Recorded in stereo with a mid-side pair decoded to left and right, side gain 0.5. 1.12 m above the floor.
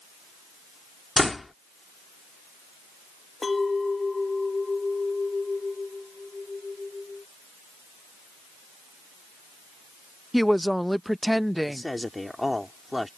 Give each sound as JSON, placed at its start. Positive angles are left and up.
{"t": 1.2, "sound": "a door slam", "azimuth_deg": 15}
{"t": 3.4, "sound": "a clink", "azimuth_deg": 20}
{"t": 10.3, "sound": "a woman speaking", "azimuth_deg": 0}
{"t": 11.7, "sound": "a man speaking", "azimuth_deg": 10}